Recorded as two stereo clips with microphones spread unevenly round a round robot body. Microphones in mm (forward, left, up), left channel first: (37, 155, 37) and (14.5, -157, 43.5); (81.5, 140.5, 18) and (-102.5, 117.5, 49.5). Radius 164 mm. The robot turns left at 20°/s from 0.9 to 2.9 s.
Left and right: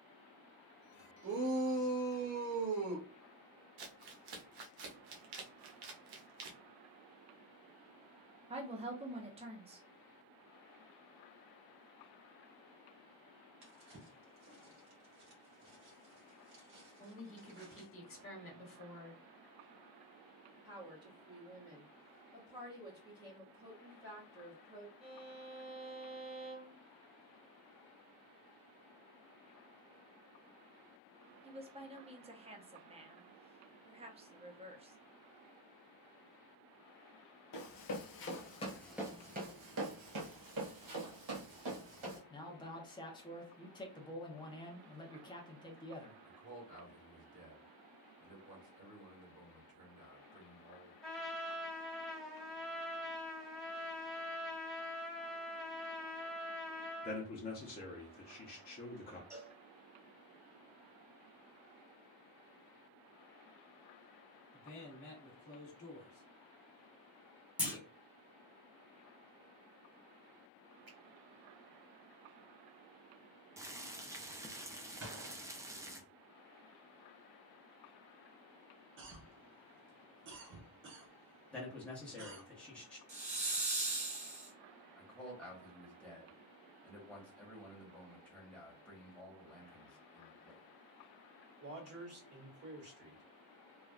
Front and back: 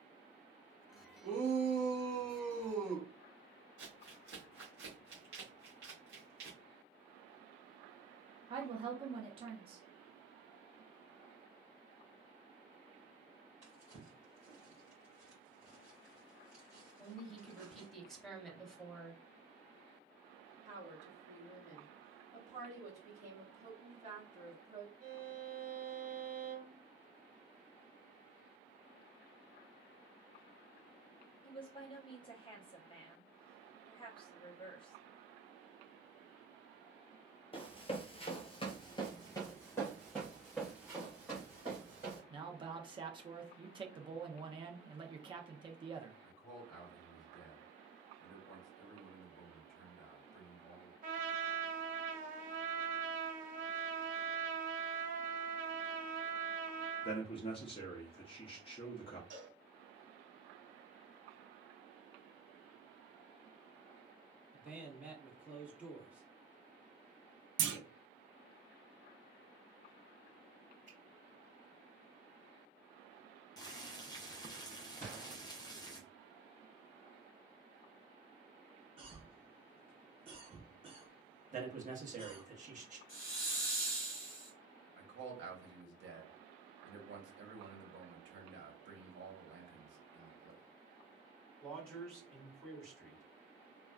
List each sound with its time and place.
1.2 s a shout: 60° right, 1.0 m; by 3.1 s 95° right, 1.0 m
3.8 s crumpling: 115° right, 0.8 m
8.5 s a woman speaking: 135° right, 0.6 m
13.6 s a drawer: 95° right, 1.7 m
17.0 s a woman speaking: 80° left, 1.4 m
20.6 s a woman speaking: 160° right, 1.1 m
25.0 s a violin: 175° left, 1.1 m
31.4 s a woman speaking: 30° right, 0.7 m
37.5 s running footsteps: 75° left, 0.9 m; by 42.2 s 95° right, 1.8 m
42.3 s a man speaking: 135° left, 0.5 m
46.2 s a man speaking: 65° right, 1.9 m
51.0 s a trumpet: 175° left, 0.5 m
57.0 s a man speaking: 40° left, 0.7 m
59.3 s a cowbell: 175° right, 1.2 m
64.5 s a man speaking: 95° left, 1.4 m
67.6 s a clunk: straight behind, 0.9 m
70.9 s a finger snap: 105° right, 1.9 m
73.6 s boiling: 20° right, 0.5 m
75.0 s a gunshot: 55° right, 2 m
79.0 s a cough: 110° right, 0.6 m
81.5 s a man speaking: 165° left, 1.0 m
83.1 s a hiss: 30° right, 1.0 m
85.0 s a man speaking: 170° left, 1.2 m
91.6 s a man speaking: 70° right, 1.8 m